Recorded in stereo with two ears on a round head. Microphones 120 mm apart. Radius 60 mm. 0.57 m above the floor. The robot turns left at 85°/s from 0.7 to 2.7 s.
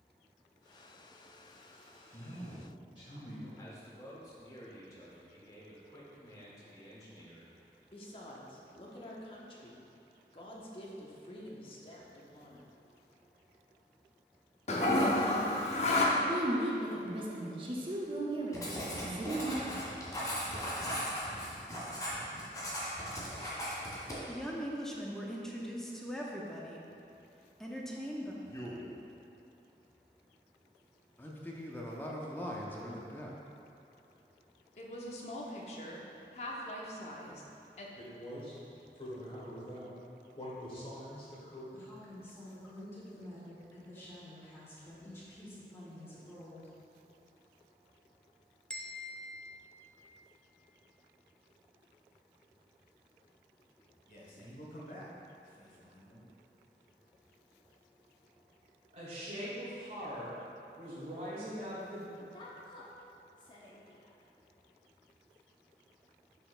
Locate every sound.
2.1 s a man speaking: 90° left, 2.5 m; by 3.5 s 40° left, 2.5 m
3.6 s a man speaking: 25° left (ahead or behind), 1.5 m
7.9 s a woman speaking: 40° left (ahead or behind), 1.0 m
14.7 s a toilet flushing: 50° left (ahead or behind), 0.8 m
16.1 s a woman speaking: 40° right (ahead or behind), 1.0 m
18.5 s writing: 25° left (ahead or behind), 1.9 m
24.3 s a woman speaking: 5° left (ahead or behind), 0.7 m
28.4 s a man speaking: 25° left (ahead or behind), 1.3 m
31.2 s a man speaking: 15° left (ahead or behind), 0.7 m
34.8 s a woman speaking: 50° left (ahead or behind), 0.9 m
38.0 s a man speaking: 40° left (ahead or behind), 2 m
41.7 s a woman speaking: 20° left (ahead or behind), 2 m
48.7 s a bell: 10° left (ahead or behind), 0.6 m
54.1 s a man speaking: 70° left (ahead or behind), 1.9 m
58.9 s a woman speaking: 50° right (ahead or behind), 2 m
62.2 s a woman speaking: 35° left (ahead or behind), 0.7 m